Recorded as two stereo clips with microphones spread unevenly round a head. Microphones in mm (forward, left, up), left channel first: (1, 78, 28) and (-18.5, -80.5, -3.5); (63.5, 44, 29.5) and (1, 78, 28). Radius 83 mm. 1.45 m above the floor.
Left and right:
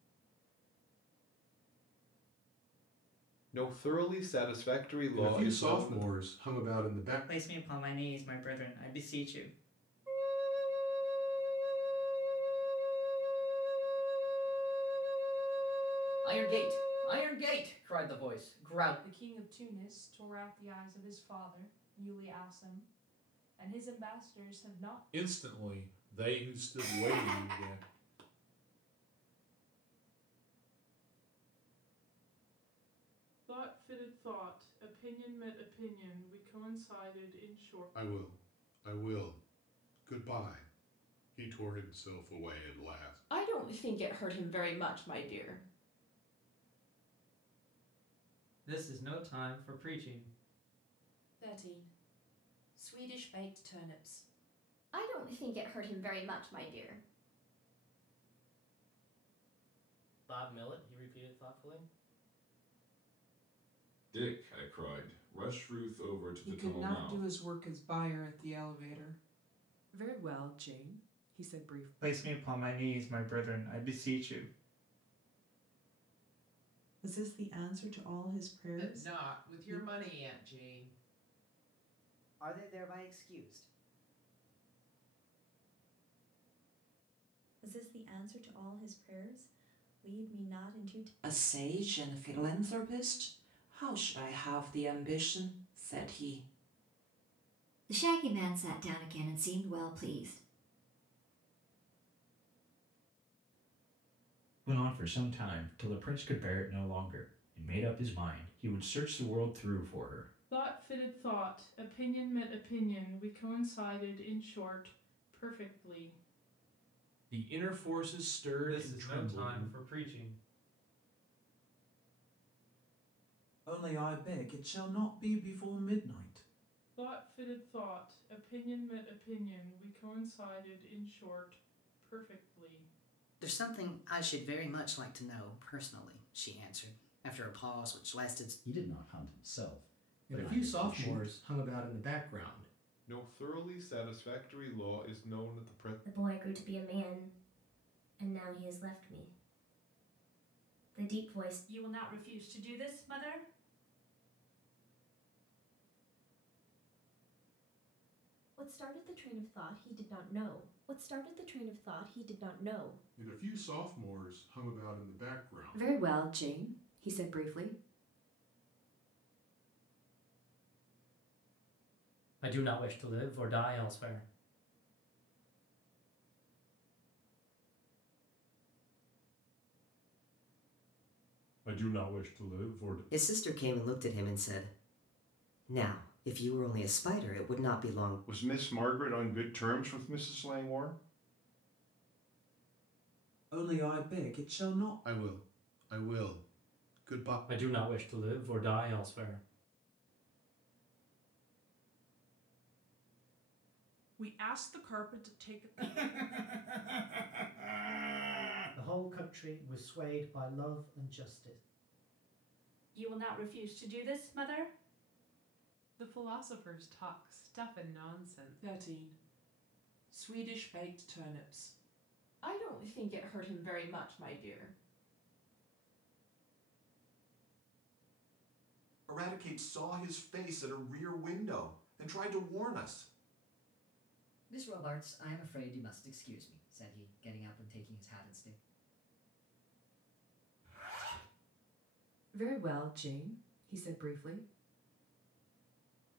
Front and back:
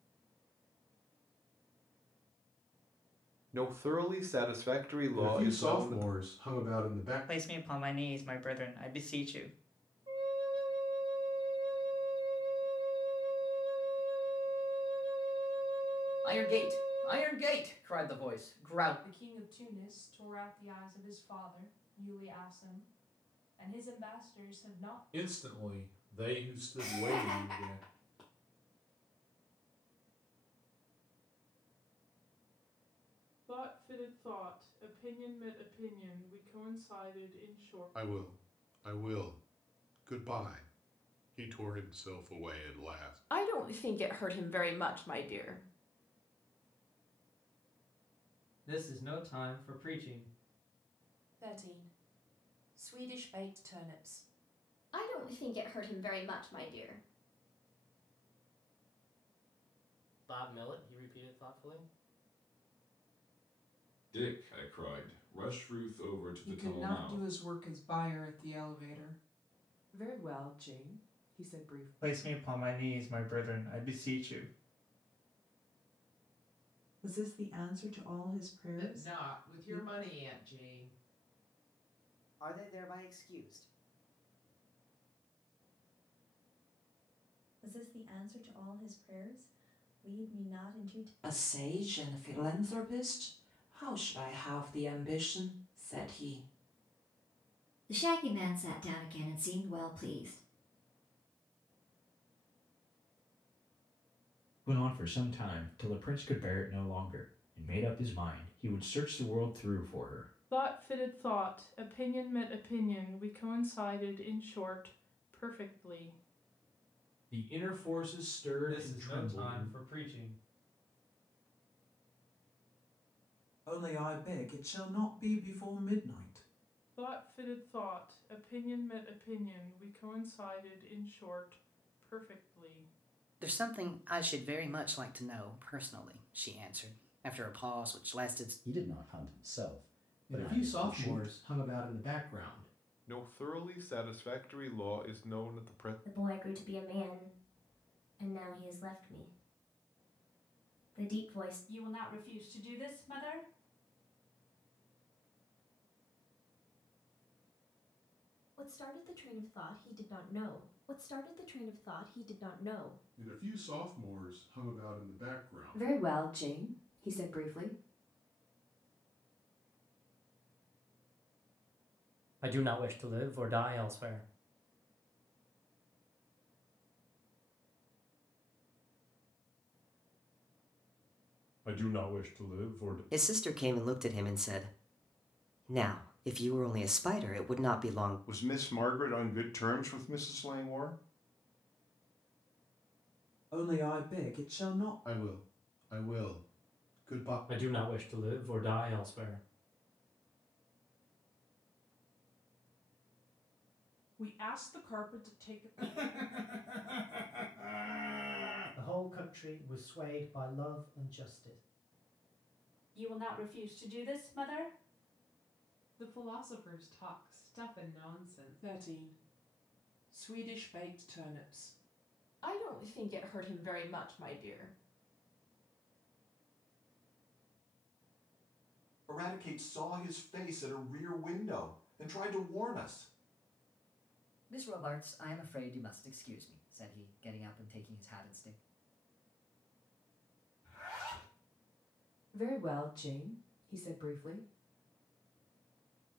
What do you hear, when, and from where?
3.5 s a man speaking: 100° left, 0.5 m
5.1 s a man speaking: 120° right, 0.6 m
7.3 s a man speaking: 50° left, 0.7 m
10.1 s a flute: 175° right, 0.6 m
16.2 s a man speaking: 20° left, 0.9 m
19.0 s a woman speaking: 30° right, 1.0 m
25.1 s a man speaking: 135° right, 0.9 m
26.8 s laughter: 115° right, 0.7 m
33.5 s a woman speaking: 115° right, 0.8 m
38.0 s a man speaking: 70° left, 0.6 m
43.3 s a woman speaking: 30° left, 0.6 m
48.7 s a man speaking: 75° right, 1.4 m
51.4 s a woman speaking: 100° left, 0.7 m
54.9 s a woman speaking: 15° right, 0.8 m
60.3 s a man speaking: 5° left, 1.0 m
64.1 s a man speaking: 20° right, 0.9 m
66.5 s a woman speaking: 40° right, 1.1 m
69.9 s a woman speaking: 110° right, 0.5 m
72.0 s a man speaking: 95° right, 1.1 m
77.0 s a woman speaking: 150° right, 1.0 m
78.8 s a woman speaking: 60° right, 1.2 m
82.4 s a man speaking: straight ahead, 0.7 m
87.6 s a woman speaking: 145° right, 0.7 m
91.2 s a woman speaking: 120° right, 0.7 m
97.9 s a woman speaking: 70° right, 1.4 m
104.7 s a man speaking: 50° right, 1.2 m
110.5 s a woman speaking: 35° left, 0.6 m
117.3 s a man speaking: 105° right, 0.9 m
118.7 s a man speaking: 70° right, 1.2 m
123.7 s a woman speaking: 20° left, 0.9 m
127.0 s a woman speaking: 30° left, 0.7 m
133.4 s a man speaking: 85° left, 0.5 m
138.7 s a man speaking: 95° left, 0.7 m
140.3 s a man speaking: 70° right, 1.5 m
143.1 s a man speaking: 40° left, 0.6 m
146.1 s a woman speaking: 75° right, 1.4 m
151.7 s a woman speaking: 75° right, 1.4 m
158.6 s a woman speaking: 10° left, 1.2 m
160.9 s a woman speaking: 55° right, 0.5 m
163.2 s a man speaking: 170° right, 0.8 m
165.7 s a woman speaking: 110° right, 0.7 m
172.4 s a man speaking: 95° left, 0.7 m
181.7 s a man speaking: 30° left, 0.7 m
183.1 s a man speaking: 70° left, 0.5 m
188.3 s a man speaking: 10° left, 0.6 m
193.5 s a woman speaking: 85° right, 1.2 m
195.1 s a man speaking: 100° right, 0.6 m
197.5 s a man speaking: 110° right, 0.9 m
204.2 s a woman speaking: 90° right, 0.6 m
205.8 s laughter: 145° right, 1.0 m
208.8 s a man speaking: 75° right, 1.3 m
212.9 s a woman speaking: 115° right, 1.0 m
216.0 s a woman speaking: 90° right, 0.6 m
218.6 s a woman speaking: 70° right, 1.5 m
222.4 s a woman speaking: 5° left, 1.3 m
229.1 s a man speaking: 90° right, 1.0 m
234.5 s a man speaking: 40° left, 0.8 m
240.6 s a zipper: 50° right, 1.4 m
242.3 s a woman speaking: 75° right, 1.3 m